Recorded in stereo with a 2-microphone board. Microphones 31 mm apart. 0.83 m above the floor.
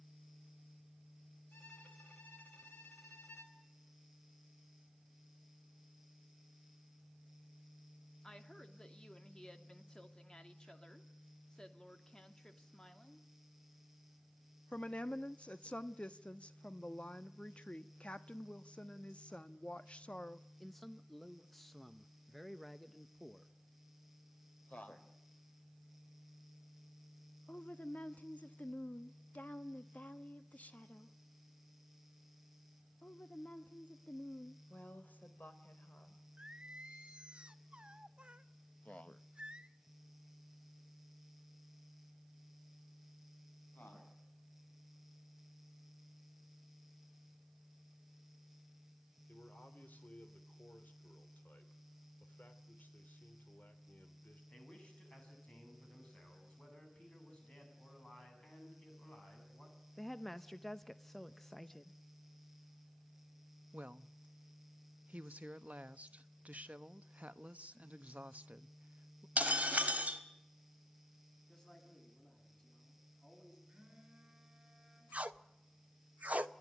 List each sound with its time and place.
1.5 s a violin: 85° left, 3.5 m
8.2 s a woman speaking: 30° left (ahead or behind), 2.5 m
14.7 s a woman speaking: 45° left (ahead or behind), 1.0 m
20.6 s a man speaking: 10° left (ahead or behind), 0.8 m
24.7 s a man speaking: 50° left (ahead or behind), 3 m
27.5 s a woman speaking: 60° left (ahead or behind), 1.4 m
33.0 s a woman speaking: 60° left (ahead or behind), 1.1 m
34.7 s a woman speaking: 80° left, 3 m
36.4 s singing: 35° right (ahead or behind), 0.8 m
38.9 s a man speaking: 45° left (ahead or behind), 0.7 m
43.8 s a man speaking: 80° left, 6 m
49.3 s a man speaking: 70° left (ahead or behind), 3 m
54.5 s a man speaking: 40° left (ahead or behind), 8 m
60.0 s a woman speaking: 10° left (ahead or behind), 0.8 m
63.7 s a woman speaking: 45° right (ahead or behind), 0.7 m
69.4 s breaking glass: 45° right (ahead or behind), 2 m
71.5 s a man speaking: 25° left (ahead or behind), 7 m
73.7 s a phone buzzing: 15° right (ahead or behind), 8.5 m
75.1 s tape being pulled: 50° right (ahead or behind), 0.8 m